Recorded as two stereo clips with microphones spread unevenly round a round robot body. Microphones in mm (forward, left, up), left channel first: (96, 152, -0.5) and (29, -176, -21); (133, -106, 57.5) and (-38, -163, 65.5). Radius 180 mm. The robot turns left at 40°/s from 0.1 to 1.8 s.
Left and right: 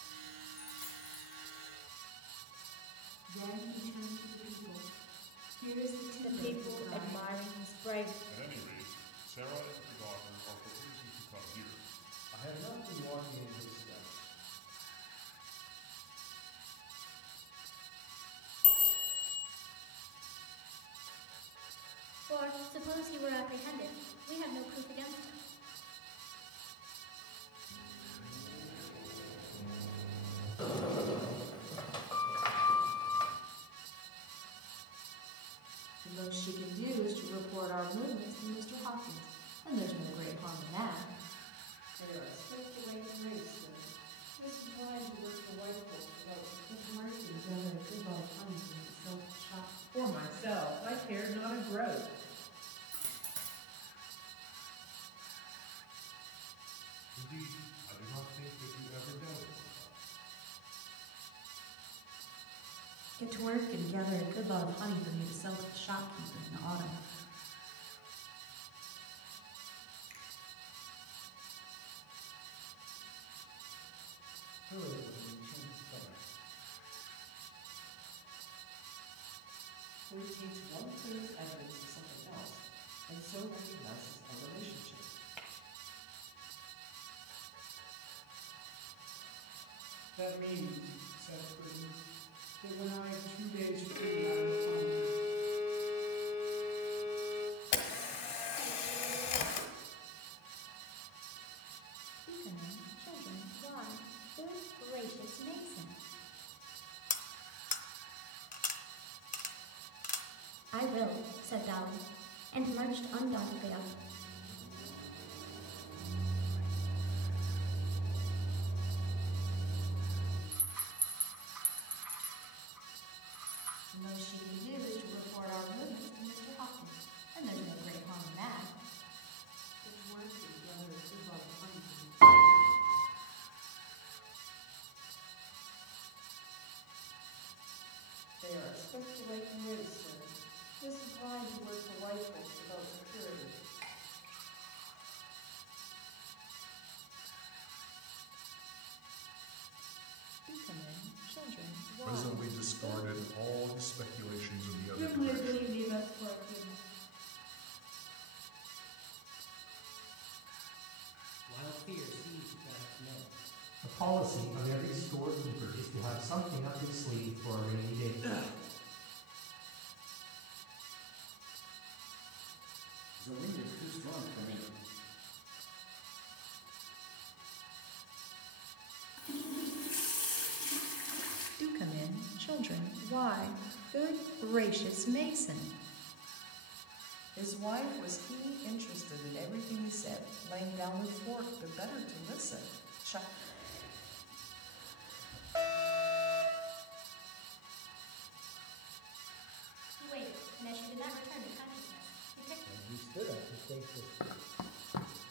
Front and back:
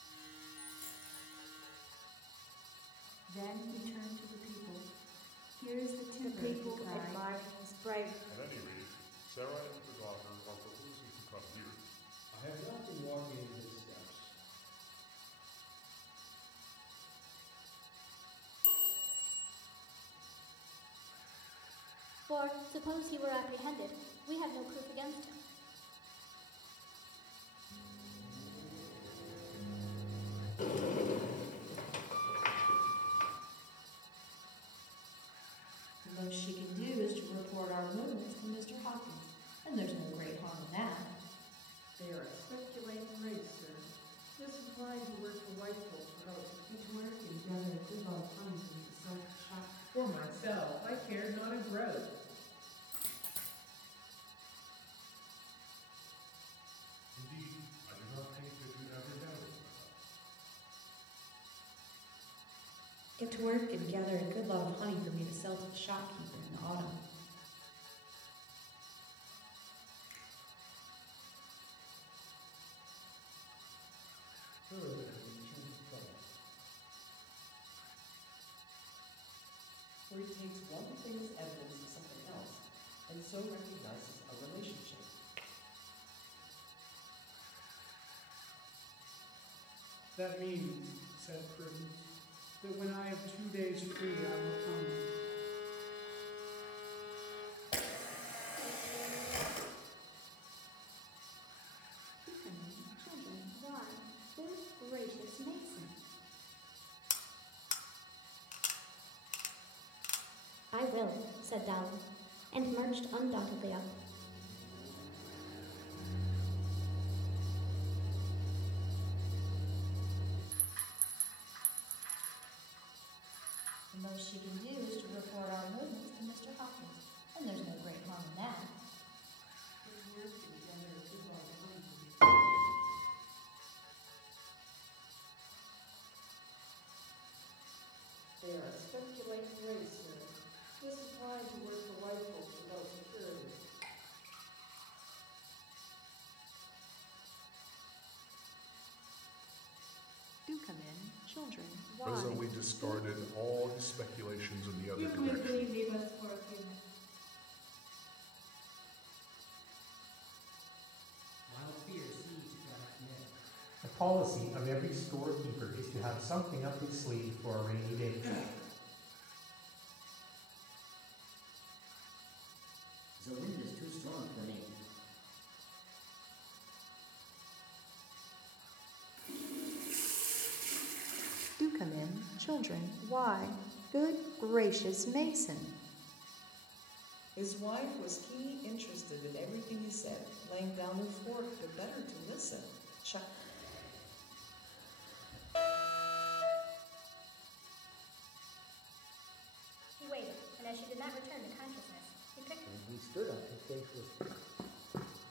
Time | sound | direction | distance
0.6 | a dropped coin | 55° left | 4 m
3.3 | a woman speaking | 60° right | 3 m
6.2 | a woman speaking | 140° left | 0.9 m
8.3 | a man speaking | 40° right | 1.9 m
12.3 | a man speaking | 10° left | 2.0 m
18.6 | a chime | 15° left | 2.5 m
22.3 | a woman speaking | 110° right | 1.3 m
27.7 | a microwave | 45° left | 3.5 m
30.6 | a sliding door | straight ahead | 0.8 m
36.0 | a woman speaking | 25° right | 3 m
42.0 | a woman speaking | 65° right | 5.5 m
46.7 | a woman speaking | 50° right | 5 m
49.9 | a woman speaking | 15° right | 5.5 m
52.9 | a dropped coin | 45° right | 4 m
57.2 | a man speaking | 160° left | 1.9 m
63.2 | a woman speaking | 135° right | 2.0 m
70.1 | a finger snap | 95° right | 5 m
74.7 | a man speaking | 25° left | 2 m
80.1 | a man speaking | 35° right | 2.5 m
85.4 | tapping | 170° left | 0.9 m
90.2 | a man speaking | 75° right | 5.5 m
93.9 | a violin | 10° left | 1.1 m
97.7 | a camera shutter | 80° left | 1.8 m
102.3 | a woman speaking | 150° left | 1.0 m
107.1 | cutlery clinking | 15° left | 0.9 m
110.7 | a woman speaking | 120° right | 1.4 m
113.9 | a microwave | 30° right | 3 m
120.5 | a rattle | 170° left | 0.7 m
123.9 | a woman speaking | 105° right | 2.5 m
129.8 | a woman speaking | 5° right | 3 m
132.2 | a piano | 165° right | 0.8 m
138.4 | a woman speaking | 150° left | 1.8 m
143.8 | a clink | 95° right | 3.5 m
150.5 | a woman speaking | 80° right | 0.8 m
152.1 | a man speaking | 80° right | 1.6 m
155.0 | a woman speaking | 35° right | 4.5 m
161.5 | a man speaking | 15° left | 3 m
163.8 | a man speaking | 85° right | 2 m
168.2 | a gasp | 5° right | 1.6 m
173.2 | a man speaking | 125° right | 2.5 m
179.2 | a running tap | 160° left | 1.3 m
181.6 | a woman speaking | 95° right | 1.0 m
187.4 | a woman speaking | 20° right | 1.8 m
193.3 | whispering | 30° right | 5.5 m
195.6 | an alarm | 25° right | 1.9 m
200.0 | a woman speaking | 85° right | 2.5 m
202.7 | a man speaking | 115° right | 1.0 m
204.2 | running footsteps | 100° left | 0.8 m